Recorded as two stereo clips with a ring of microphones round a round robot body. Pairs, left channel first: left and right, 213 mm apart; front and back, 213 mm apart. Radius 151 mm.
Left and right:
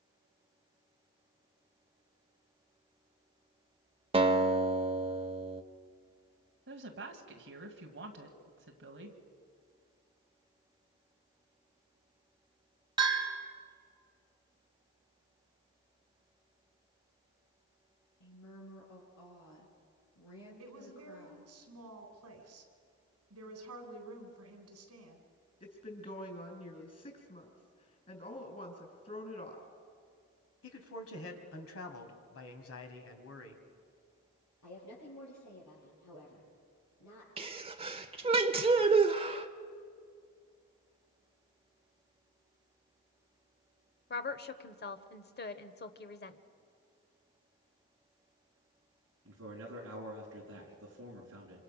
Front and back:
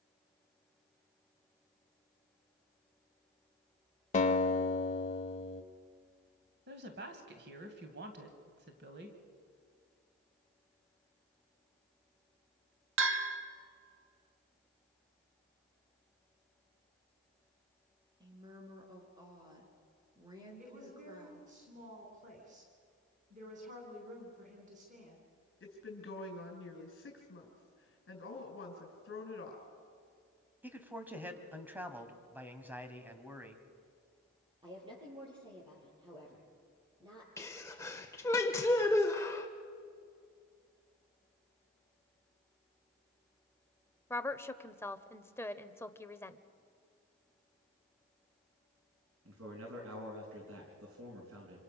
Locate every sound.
4.1 s a guitar: 40° right, 1.2 m
6.7 s a woman speaking: 135° right, 2 m
13.0 s a bell: 160° right, 1.9 m
18.2 s a woman speaking: 110° left, 5.5 m
20.6 s a woman speaking: 115° right, 3.5 m
25.6 s a woman speaking: 40° left, 4 m
30.6 s a man speaking: 100° left, 3 m
34.6 s a woman speaking: 110° left, 7.5 m
37.4 s a sneeze: 65° right, 1.0 m
44.1 s a woman speaking: 75° left, 1.2 m
49.2 s a man speaking: 140° right, 4.5 m